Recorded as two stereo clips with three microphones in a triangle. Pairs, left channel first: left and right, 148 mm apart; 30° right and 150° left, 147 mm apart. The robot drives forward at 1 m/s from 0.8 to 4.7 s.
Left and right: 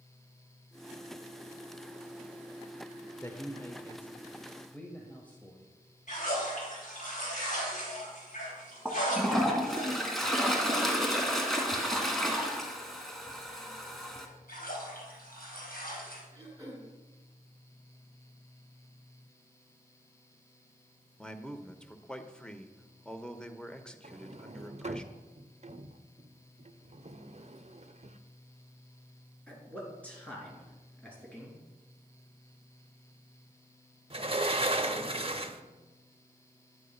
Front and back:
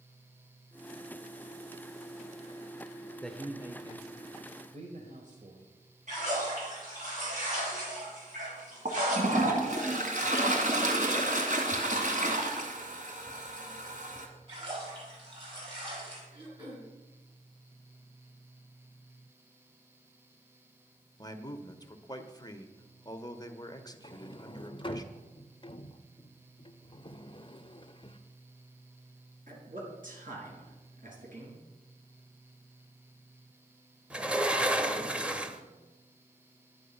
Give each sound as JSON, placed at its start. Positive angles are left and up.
{"t": 3.2, "sound": "a man speaking", "azimuth_deg": 45, "distance_m": 0.9}
{"t": 6.1, "sound": "a splash", "azimuth_deg": 120, "distance_m": 6.0}
{"t": 8.8, "sound": "a toilet flushing", "azimuth_deg": 180, "distance_m": 1.8}
{"t": 14.5, "sound": "a splash", "azimuth_deg": 100, "distance_m": 4.0}
{"t": 16.3, "sound": "throat clearing", "azimuth_deg": -155, "distance_m": 4.0}
{"t": 21.2, "sound": "a man speaking", "azimuth_deg": 10, "distance_m": 0.9}
{"t": 24.0, "sound": "a sliding door", "azimuth_deg": -75, "distance_m": 0.6}
{"t": 29.5, "sound": "a man speaking", "azimuth_deg": 170, "distance_m": 4.5}
{"t": 34.1, "sound": "a sliding door", "azimuth_deg": -130, "distance_m": 0.8}